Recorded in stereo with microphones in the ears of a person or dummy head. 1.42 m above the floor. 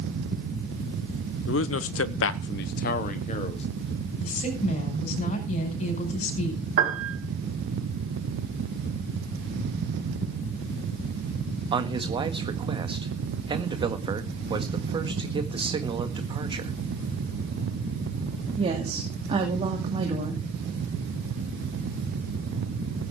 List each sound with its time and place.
1.5 s a man speaking: 65° left (ahead or behind), 0.9 m; by 3.7 s 35° left (ahead or behind), 1.1 m
4.2 s a woman speaking: 45° left (ahead or behind), 5 m
6.8 s a piano: 50° right (ahead or behind), 3 m
11.7 s a man speaking: 30° right (ahead or behind), 1.7 m
18.6 s a woman speaking: 35° right (ahead or behind), 2.5 m